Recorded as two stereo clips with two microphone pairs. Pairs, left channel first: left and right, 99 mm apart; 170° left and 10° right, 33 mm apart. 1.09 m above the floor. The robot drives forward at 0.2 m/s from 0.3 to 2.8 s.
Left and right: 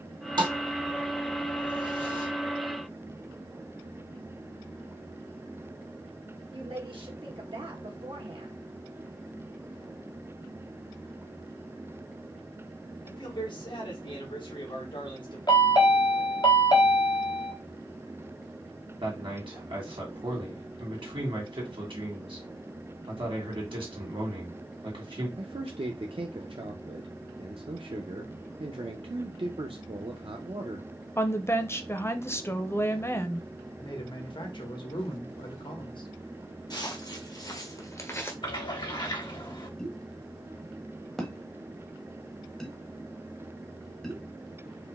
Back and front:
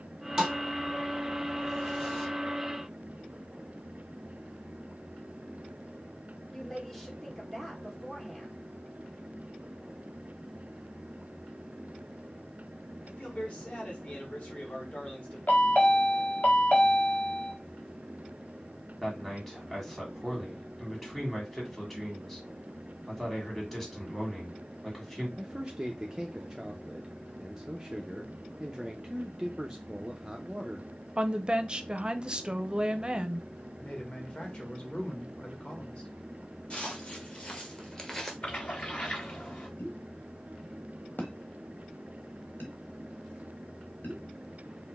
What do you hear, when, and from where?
0.4 s a thud: 75° right, 1.8 m; by 2.3 s 90° right, 1.8 m
6.5 s a woman speaking: 105° right, 1.7 m
13.1 s a man speaking: 125° left, 2 m
15.5 s a chime: 135° left, 1.4 m
19.0 s a man speaking: 110° right, 2 m
25.4 s a man speaking: 90° right, 0.6 m
31.2 s a woman speaking: 40° left, 0.5 m
33.8 s a man speaking: 115° left, 1.4 m
36.7 s footsteps: 120° left, 1.8 m; by 38.3 s 105° left, 1.1 m
38.4 s a splash: 125° left, 2.5 m
39.8 s a pop: 175° left, 1.3 m